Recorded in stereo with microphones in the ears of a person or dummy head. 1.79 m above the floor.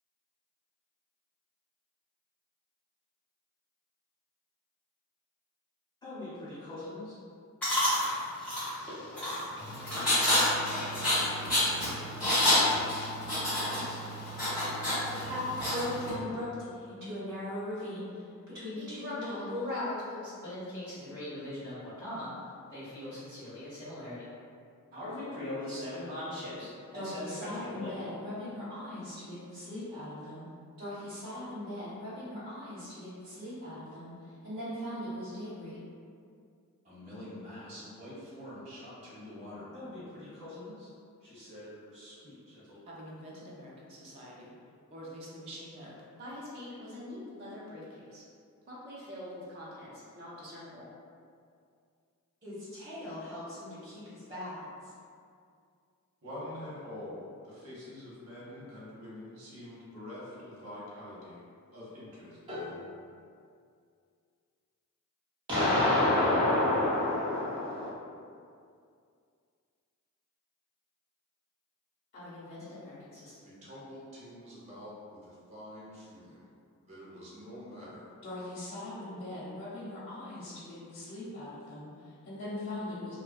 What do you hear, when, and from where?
6.0 s a man speaking: 25° left (ahead or behind), 1.1 m
7.6 s chewing: 10° left (ahead or behind), 0.8 m
9.6 s writing: 5° right (ahead or behind), 1.4 m
15.1 s a woman speaking: 60° right (ahead or behind), 0.8 m
18.8 s a woman speaking: 55° right (ahead or behind), 1.0 m
20.4 s a man speaking: 15° right (ahead or behind), 1.2 m
24.9 s a man speaking: 55° right (ahead or behind), 1.0 m
26.9 s a woman speaking: 40° right (ahead or behind), 0.9 m
30.8 s a woman speaking: 50° right (ahead or behind), 1.2 m
36.9 s a man speaking: 40° right (ahead or behind), 1.2 m
39.7 s a man speaking: 55° right (ahead or behind), 1.5 m
42.9 s a woman speaking: 35° right (ahead or behind), 0.6 m
46.1 s a woman speaking: 55° right (ahead or behind), 0.8 m
52.4 s a woman speaking: 40° right (ahead or behind), 1.2 m
56.2 s a man speaking: 80° right, 1.0 m
62.5 s a piano: 30° right (ahead or behind), 0.6 m
65.5 s an explosion: 25° right (ahead or behind), 0.7 m
72.1 s a woman speaking: 45° left (ahead or behind), 0.9 m
73.4 s a man speaking: 40° right (ahead or behind), 0.9 m
78.2 s a woman speaking: 70° left (ahead or behind), 0.8 m